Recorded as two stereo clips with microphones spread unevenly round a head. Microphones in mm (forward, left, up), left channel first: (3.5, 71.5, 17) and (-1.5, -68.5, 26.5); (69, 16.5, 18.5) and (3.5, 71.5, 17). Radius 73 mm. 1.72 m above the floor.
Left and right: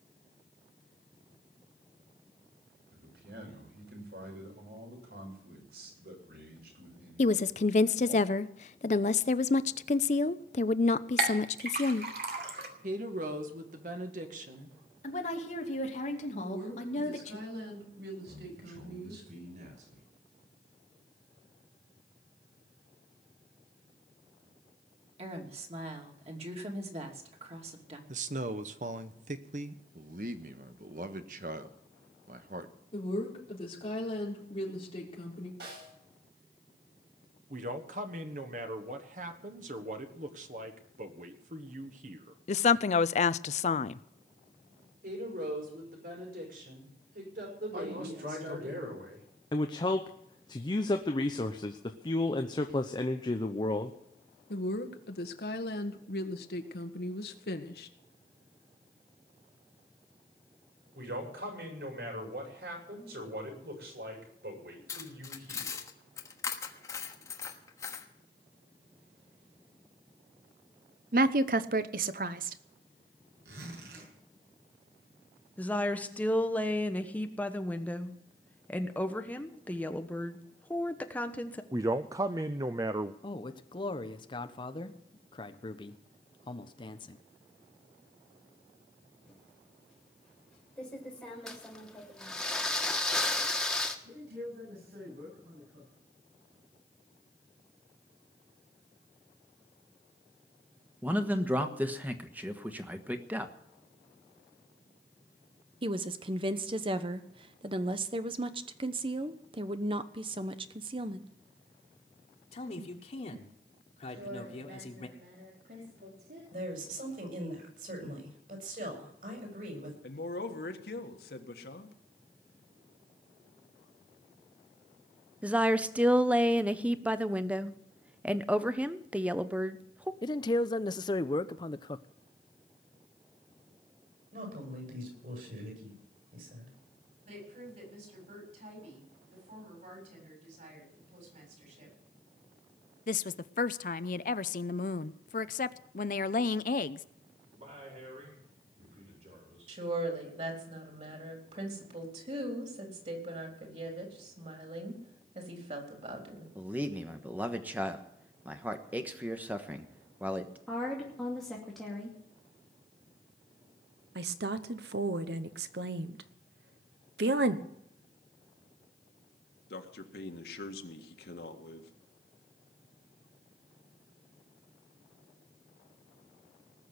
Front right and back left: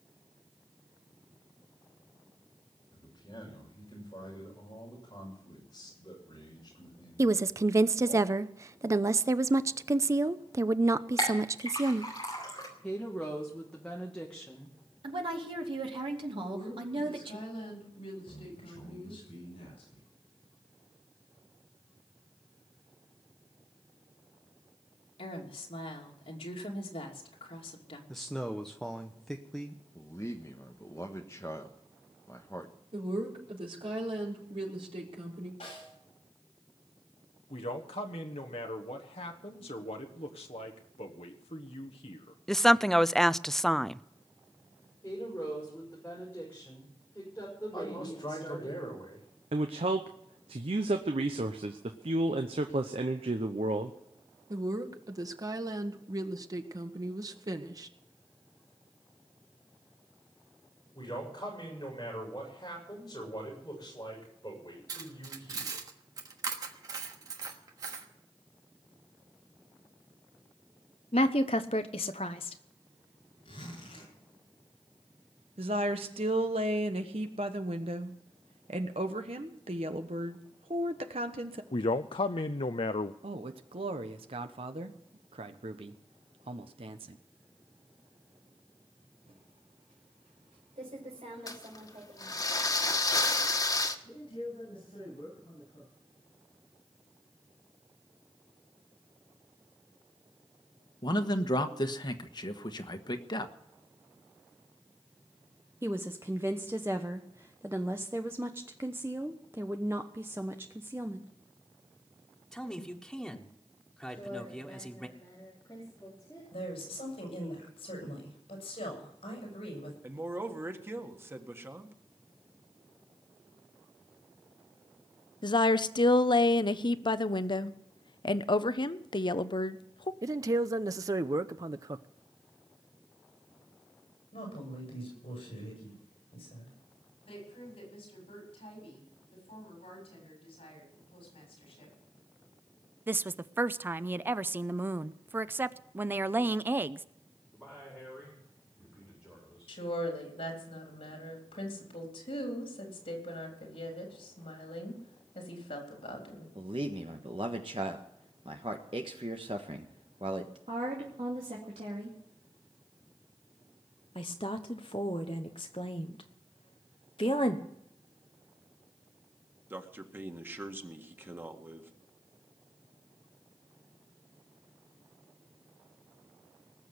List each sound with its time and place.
2.9 s a man speaking: 100° right, 6.5 m
7.2 s a woman speaking: 105° left, 0.6 m
11.2 s a clink: 100° right, 2.5 m
12.8 s a woman speaking: 125° right, 2 m
15.0 s a woman speaking: 130° left, 2.5 m
16.4 s a woman speaking: 85° right, 8 m
18.3 s a man speaking: 55° right, 6.5 m
25.2 s a woman speaking: 45° right, 3 m
28.1 s a man speaking: 125° right, 1.1 m
29.9 s a man speaking: 110° right, 1.3 m
32.9 s a woman speaking: 140° left, 4.5 m
35.6 s a snare drum: 75° right, 9 m
37.5 s a man speaking: 60° right, 1.4 m
42.5 s a woman speaking: 45° left, 0.5 m
45.0 s a woman speaking: 110° right, 6 m
47.7 s a man speaking: 100° right, 6 m
49.5 s a man speaking: 150° left, 0.9 m
54.5 s a woman speaking: 95° left, 1.7 m
61.0 s a man speaking: 100° right, 7.5 m
64.9 s cutlery clinking: 150° left, 1.3 m
71.1 s a woman speaking: 70° right, 0.9 m
73.5 s a zipper: 80° right, 5.5 m
75.6 s a woman speaking: 170° left, 1.2 m
81.7 s a man speaking: 25° right, 0.5 m
83.2 s a man speaking: 145° left, 1.2 m
89.2 s typing on a keyboard: 175° left, 4.5 m
91.5 s crumpling: straight ahead, 1.4 m
94.0 s a man speaking: 85° right, 10 m
101.0 s a man speaking: 15° right, 1.3 m
105.8 s a woman speaking: 145° right, 1.0 m
112.5 s a man speaking: 45° left, 1.5 m
114.1 s a woman speaking: 110° right, 4.5 m
116.5 s a woman speaking: 60° right, 7 m
120.0 s a man speaking: 80° left, 1.8 m
125.4 s a woman speaking: 10° right, 0.7 m
130.2 s a man speaking: 135° left, 0.6 m
134.3 s a man speaking: 65° right, 9.5 m
137.2 s a woman speaking: 60° right, 7 m
143.1 s a woman speaking: 85° left, 0.6 m
147.5 s a man speaking: 135° right, 5 m
149.7 s a woman speaking: 50° right, 4 m
156.6 s a man speaking: 170° right, 1.3 m
160.7 s a woman speaking: straight behind, 2.5 m
164.2 s a woman speaking: 90° right, 1.1 m
169.7 s a man speaking: 75° left, 1.8 m